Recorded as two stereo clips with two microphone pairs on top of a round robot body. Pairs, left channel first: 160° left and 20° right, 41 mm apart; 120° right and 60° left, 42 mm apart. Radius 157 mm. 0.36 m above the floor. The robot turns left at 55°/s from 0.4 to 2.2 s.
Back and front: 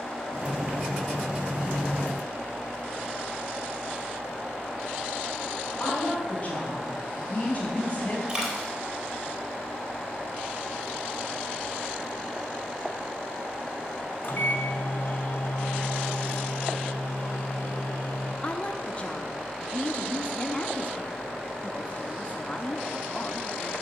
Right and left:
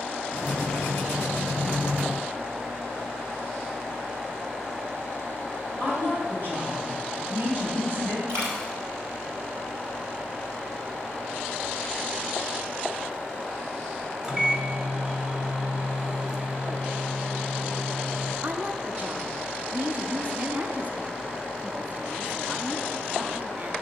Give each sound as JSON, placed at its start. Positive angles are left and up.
{"t": 5.8, "sound": "a woman speaking", "azimuth_deg": 105, "distance_m": 3.0}
{"t": 8.3, "sound": "a dropped coin", "azimuth_deg": 55, "distance_m": 3.5}
{"t": 14.2, "sound": "a microwave", "azimuth_deg": 150, "distance_m": 1.6}
{"t": 18.4, "sound": "a woman speaking", "azimuth_deg": 115, "distance_m": 1.0}